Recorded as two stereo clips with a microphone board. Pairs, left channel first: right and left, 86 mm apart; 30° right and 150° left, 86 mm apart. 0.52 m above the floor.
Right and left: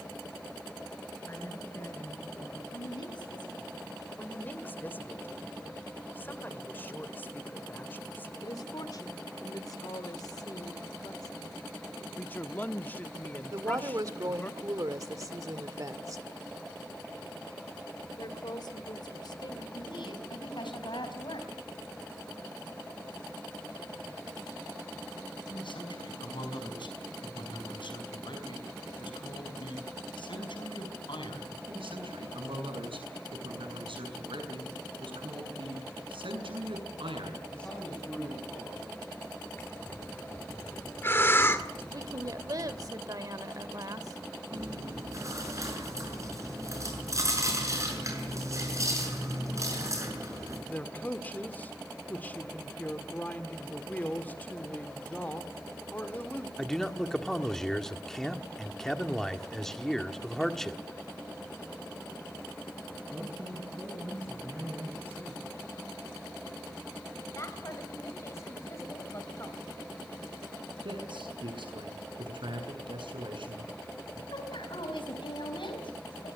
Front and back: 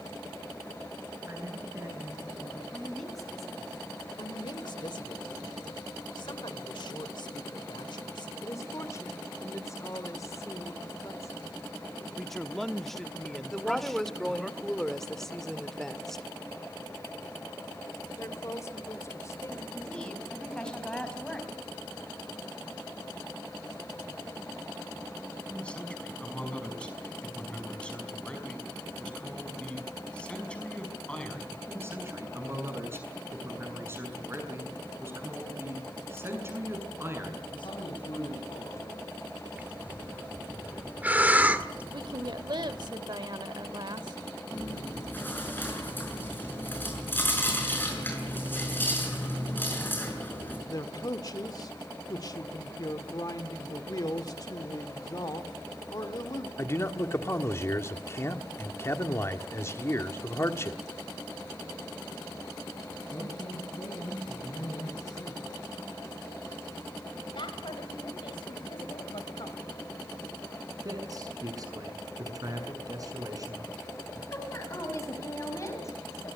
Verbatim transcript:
Eine on the next visit. On the next visit, somebody was sure to speak of bachelors. It is fortunate amidst all this sea complexity. The creature lunged at me and the water was growing cooler as the season advanced. Their clothes and boots were still indeed. I think I shall go out to work. Among others, it was known to observe greatly is called the Century of Iron. Century, among others, if my memory serves correctly, was called the Century of Iron. We can yet live, said Diana at last. Their coaches, which you can hear grinding the wheels two leagues off, are illuminated. I do not look upon those years of camp and cabin life as years of hardship. This, we explained, with triumphant desolation. I'm not always an ailment.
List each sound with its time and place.
1.3 s a man speaking: 150° right, 6.5 m
2.7 s a woman speaking: 120° right, 4.5 m
4.2 s a woman speaking: 25° right, 1.9 m
8.4 s a woman speaking: 70° right, 2.0 m
12.2 s a man speaking: 110° right, 0.6 m
13.5 s a woman speaking: 55° left, 1.4 m
18.2 s a woman speaking: 75° right, 2.0 m
19.7 s a woman speaking: 110° right, 4 m
25.5 s a man speaking: 105° right, 5 m
31.7 s a man speaking: 90° left, 7 m
37.5 s a man speaking: 15° right, 5 m
39.6 s breathing: 145° right, 1.9 m
41.9 s a woman speaking: 130° left, 1.5 m
44.5 s chewing: 35° left, 6 m
50.7 s a man speaking: 30° right, 1.4 m
56.6 s a man speaking: 10° right, 1.5 m
63.1 s a man speaking: 20° left, 6 m
67.3 s a woman speaking: 40° right, 2.5 m
70.8 s a man speaking: 105° left, 6.5 m
74.3 s a woman speaking: 80° right, 3.5 m